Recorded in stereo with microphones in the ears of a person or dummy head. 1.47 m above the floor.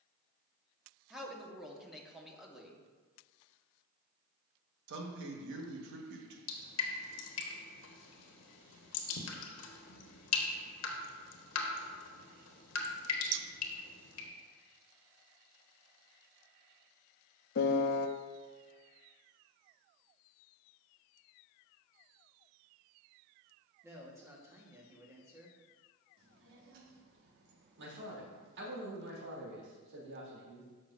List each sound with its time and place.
1.1 s a man speaking: centre (ahead or behind), 1.3 m
4.9 s a man speaking: 70° right (ahead or behind), 1.5 m
6.5 s dripping: 75° left (ahead or behind), 1.2 m
13.3 s scissors: 60° right (ahead or behind), 0.6 m
17.6 s a piano: 60° left (ahead or behind), 0.6 m
23.8 s a man speaking: 10° right (ahead or behind), 1.4 m
26.2 s a child speaking: 60° right (ahead or behind), 1.6 m
27.8 s a man speaking: 65° right (ahead or behind), 3 m